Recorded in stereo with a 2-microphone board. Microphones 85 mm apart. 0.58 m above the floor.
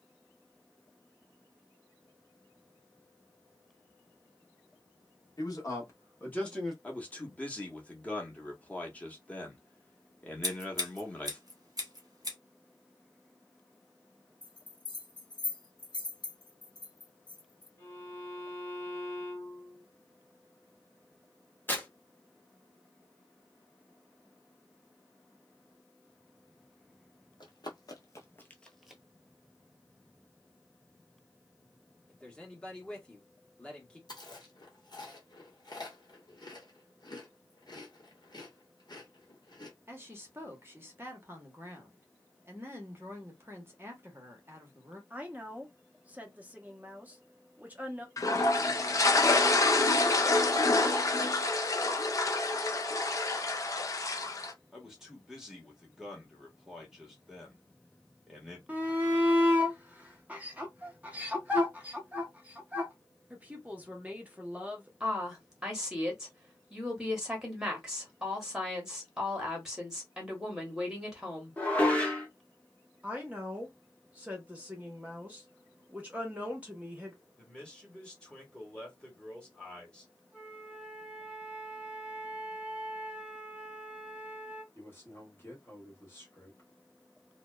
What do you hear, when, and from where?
5.4 s a man speaking: 50° left (ahead or behind), 1.3 m; by 6.7 s centre (ahead or behind), 1.0 m
6.8 s a man speaking: 15° left (ahead or behind), 0.8 m
10.4 s scissors: 50° right (ahead or behind), 1.1 m
14.4 s a bell: 60° left (ahead or behind), 0.6 m
17.8 s a violin: 30° left (ahead or behind), 1.3 m
21.7 s tearing paper: 20° left (ahead or behind), 0.7 m
27.4 s running footsteps: 60° left (ahead or behind), 1.0 m; by 29.0 s 10° right (ahead or behind), 0.7 m
32.1 s a man speaking: 10° left (ahead or behind), 1.0 m
34.1 s chewing: 50° left (ahead or behind), 1.0 m
39.9 s a woman speaking: 30° right (ahead or behind), 0.9 m
45.1 s a woman speaking: 20° right (ahead or behind), 0.7 m
48.2 s a toilet flushing: 40° left (ahead or behind), 0.5 m
54.7 s a man speaking: 5° right (ahead or behind), 1.0 m
58.7 s a shout: 20° right (ahead or behind), 0.7 m
63.3 s a woman speaking: 20° right (ahead or behind), 0.8 m
65.0 s a woman speaking: 10° right (ahead or behind), 1.0 m
71.6 s dishes clattering: 15° left (ahead or behind), 0.7 m
73.0 s a woman speaking: 20° right (ahead or behind), 0.9 m
77.4 s a man speaking: 10° left (ahead or behind), 1.2 m
80.3 s a flute: 15° right (ahead or behind), 0.7 m
84.7 s a man speaking: 25° left (ahead or behind), 1.4 m